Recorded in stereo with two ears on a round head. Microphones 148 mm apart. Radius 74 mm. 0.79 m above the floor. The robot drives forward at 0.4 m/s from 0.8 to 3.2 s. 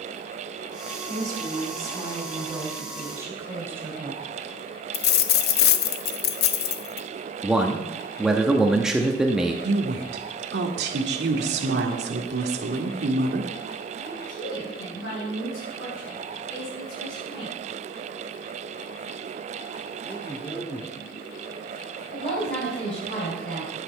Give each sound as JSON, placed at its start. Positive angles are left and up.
{"t": 1.1, "sound": "a woman speaking", "side_deg": -20, "distance_m": 2.0}
{"t": 4.9, "sound": "a dropped coin", "side_deg": 65, "distance_m": 0.5}
{"t": 7.4, "sound": "a man speaking", "side_deg": -5, "distance_m": 1.0}
{"t": 9.6, "sound": "a woman speaking", "side_deg": -70, "distance_m": 2.0}
{"t": 14.0, "sound": "a woman speaking", "side_deg": 85, "distance_m": 4.5}
{"t": 20.1, "sound": "a man speaking", "side_deg": 10, "distance_m": 1.9}
{"t": 22.1, "sound": "a woman speaking", "side_deg": 45, "distance_m": 3.0}